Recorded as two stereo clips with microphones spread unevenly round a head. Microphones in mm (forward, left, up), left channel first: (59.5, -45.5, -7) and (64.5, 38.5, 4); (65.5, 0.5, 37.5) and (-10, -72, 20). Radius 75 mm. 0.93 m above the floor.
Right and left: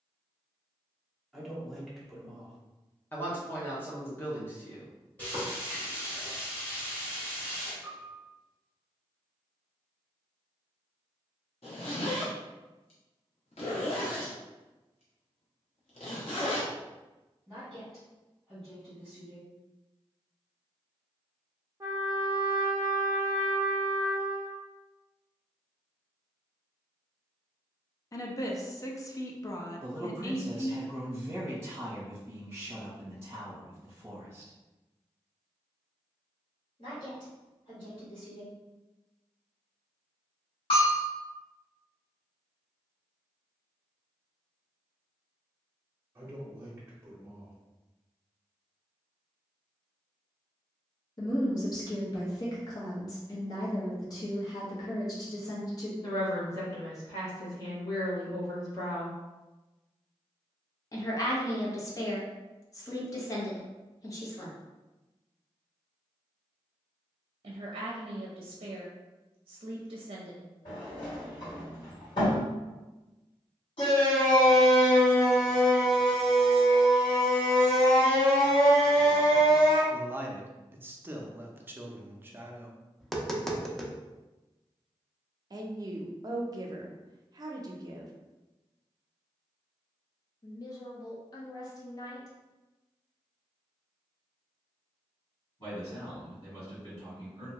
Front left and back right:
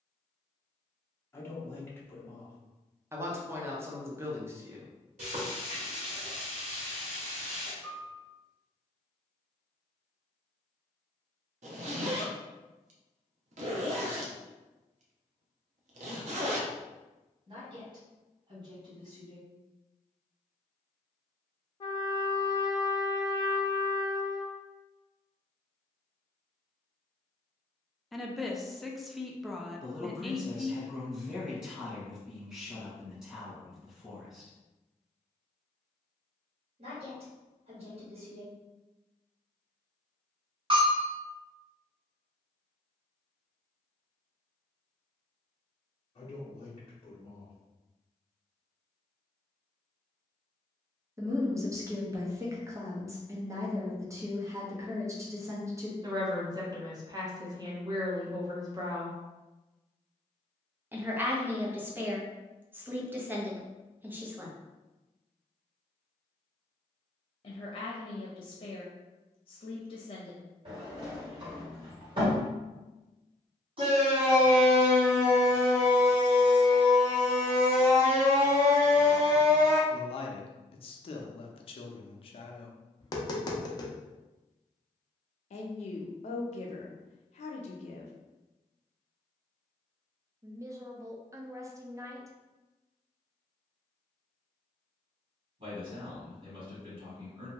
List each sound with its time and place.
1.3 s a man speaking: 15° right, 1.0 m
3.1 s a man speaking: 125° right, 0.7 m
5.2 s frying: 175° right, 1.1 m
7.8 s a piano: 170° left, 1.4 m
11.6 s a zipper: 140° right, 0.6 m
17.5 s a woman speaking: straight behind, 1.4 m
21.8 s a trumpet: 55° left, 0.6 m
28.1 s a woman speaking: 50° right, 0.6 m
29.8 s a man speaking: 155° left, 1.2 m
36.8 s a woman speaking: 130° right, 1.6 m
40.7 s a bell: 110° right, 1.2 m
46.1 s a man speaking: 35° left, 0.9 m
51.2 s a woman speaking: 95° right, 1.0 m
56.0 s a woman speaking: 120° right, 1.0 m
60.9 s a woman speaking: 80° right, 0.8 m
67.4 s a woman speaking: 85° left, 0.5 m
70.7 s a sliding door: 125° right, 1.8 m
73.8 s a shout: 115° right, 1.6 m
79.9 s a man speaking: 20° left, 0.6 m
83.0 s tapping: 5° right, 0.6 m
85.5 s a woman speaking: 45° left, 0.6 m
90.4 s a woman speaking: 100° right, 0.5 m
95.6 s a man speaking: 145° right, 1.7 m